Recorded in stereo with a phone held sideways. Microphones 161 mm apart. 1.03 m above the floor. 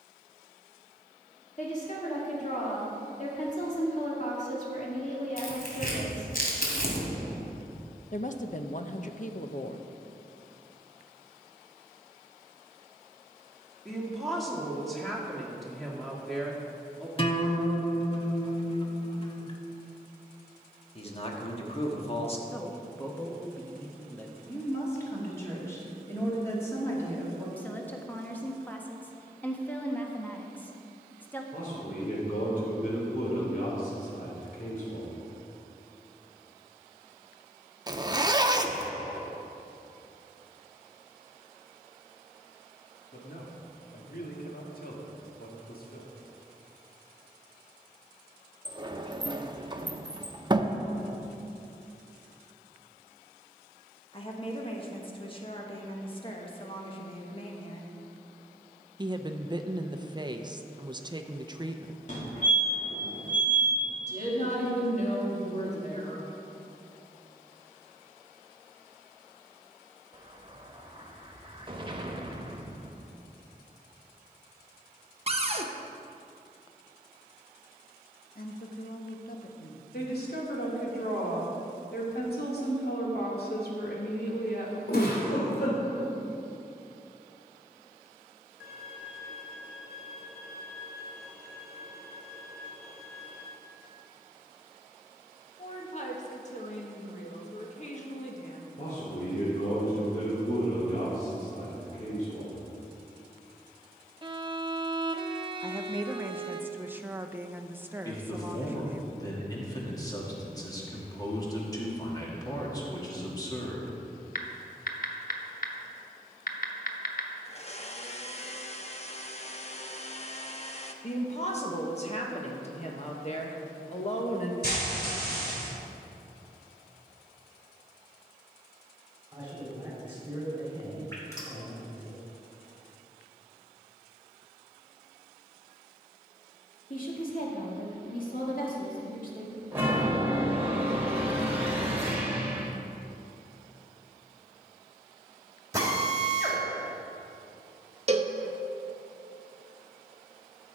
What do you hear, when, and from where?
1.6 s a woman speaking: 50° left (ahead or behind), 2.5 m
5.4 s tearing paper: 60° left (ahead or behind), 2.5 m
8.1 s a woman speaking: 55° left (ahead or behind), 0.7 m
13.8 s a woman speaking: centre (ahead or behind), 2 m
17.2 s a guitar: 35° left (ahead or behind), 1.0 m
20.9 s a man speaking: 40° left (ahead or behind), 1.5 m
22.5 s a man speaking: 10° left (ahead or behind), 1.1 m
24.4 s a woman speaking: 15° left (ahead or behind), 2.5 m
27.6 s a woman speaking: 10° left (ahead or behind), 1.3 m
31.5 s a man speaking: 55° left (ahead or behind), 3.5 m
37.9 s a zipper: 25° right (ahead or behind), 0.5 m
43.1 s a man speaking: 70° left (ahead or behind), 1.8 m
48.6 s a sliding door: 30° right (ahead or behind), 0.6 m
54.1 s a woman speaking: 35° left (ahead or behind), 1.5 m
59.0 s a woman speaking: 25° right (ahead or behind), 0.6 m
62.1 s a fire alarm: 50° left (ahead or behind), 3.5 m
64.1 s a woman speaking: 45° left (ahead or behind), 1.9 m
70.1 s an explosion: 30° right (ahead or behind), 0.9 m
75.3 s a cupboard door: 40° right (ahead or behind), 0.8 m
78.3 s a woman speaking: 65° left (ahead or behind), 1.1 m
79.9 s a woman speaking: 80° left, 2.5 m
84.9 s a giggle: 80° left, 2.5 m
88.6 s a violin: 10° right (ahead or behind), 3.5 m
95.6 s a woman speaking: 45° left (ahead or behind), 1.7 m
98.8 s a man speaking: 50° left (ahead or behind), 3 m
104.2 s a violin: 30° right (ahead or behind), 0.6 m
105.6 s a woman speaking: 15° right (ahead or behind), 0.7 m
108.0 s a man speaking: 25° left (ahead or behind), 2 m
114.3 s typing on a keyboard: 60° left (ahead or behind), 1.0 m
117.5 s a blender: 40° left (ahead or behind), 0.8 m
121.0 s a woman speaking: 45° left (ahead or behind), 1.4 m
124.6 s frying: 80° left, 3.5 m
129.3 s a man speaking: 15° right (ahead or behind), 3.5 m
131.1 s dripping: 20° left (ahead or behind), 3 m
136.9 s a woman speaking: 60° left (ahead or behind), 2.5 m
139.7 s a chime: 15° right (ahead or behind), 3 m
145.7 s a drill: 20° right (ahead or behind), 2.5 m
148.1 s a cowbell: 40° right (ahead or behind), 0.7 m